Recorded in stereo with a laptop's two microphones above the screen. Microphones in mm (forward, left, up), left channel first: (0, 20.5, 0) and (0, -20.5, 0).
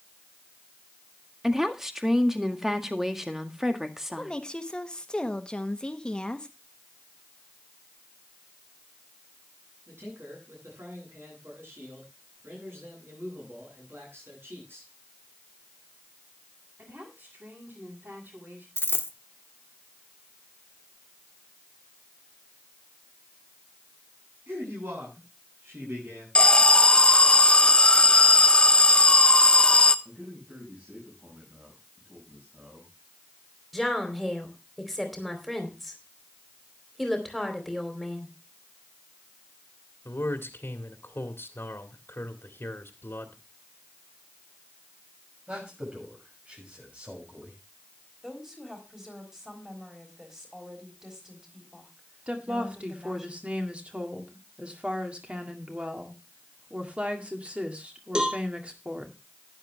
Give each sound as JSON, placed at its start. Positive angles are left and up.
{"t": 1.4, "sound": "a woman speaking", "side_deg": -10, "distance_m": 1.9}
{"t": 4.2, "sound": "a woman speaking", "side_deg": 20, "distance_m": 1.1}
{"t": 9.9, "sound": "a man speaking", "side_deg": -75, "distance_m": 9.5}
{"t": 16.8, "sound": "a woman speaking", "side_deg": -60, "distance_m": 8.0}
{"t": 18.8, "sound": "a dropped coin", "side_deg": 75, "distance_m": 1.1}
{"t": 24.5, "sound": "a man speaking", "side_deg": -70, "distance_m": 8.5}
{"t": 26.4, "sound": "an alarm", "side_deg": 25, "distance_m": 0.6}
{"t": 30.1, "sound": "a man speaking", "side_deg": -40, "distance_m": 5.5}
{"t": 33.7, "sound": "a woman speaking", "side_deg": 0, "distance_m": 3.0}
{"t": 40.0, "sound": "a man speaking", "side_deg": 70, "distance_m": 1.9}
{"t": 45.5, "sound": "a man speaking", "side_deg": -40, "distance_m": 6.0}
{"t": 48.2, "sound": "a woman speaking", "side_deg": -15, "distance_m": 3.5}
{"t": 52.3, "sound": "a woman speaking", "side_deg": -30, "distance_m": 1.9}
{"t": 58.1, "sound": "a cowbell", "side_deg": -20, "distance_m": 2.0}